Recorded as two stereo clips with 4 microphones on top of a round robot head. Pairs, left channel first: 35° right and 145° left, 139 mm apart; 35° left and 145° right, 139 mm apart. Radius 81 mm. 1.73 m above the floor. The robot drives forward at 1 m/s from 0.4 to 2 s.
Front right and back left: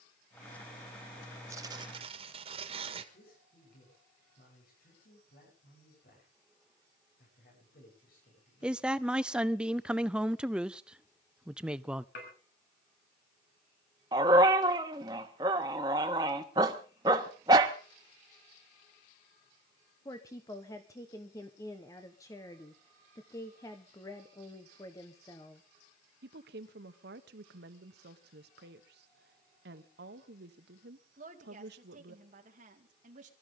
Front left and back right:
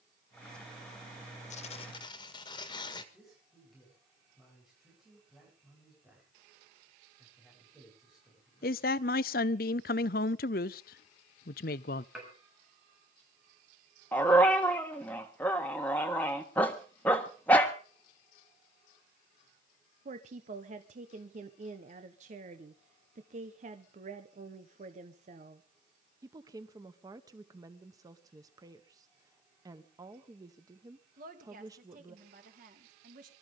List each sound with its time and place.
1.5 s tearing paper: 75° left, 1.5 m; by 3.0 s 95° left, 1.4 m
3.1 s a man speaking: 55° right, 9.5 m
8.6 s a man speaking: 60° left, 0.5 m
12.2 s dishes clattering: 60° right, 6 m
14.1 s a dog barking: 105° left, 1.2 m
20.1 s a woman speaking: 105° right, 1.1 m
26.2 s a woman speaking: 150° left, 1.3 m
31.2 s a woman speaking: 175° right, 3 m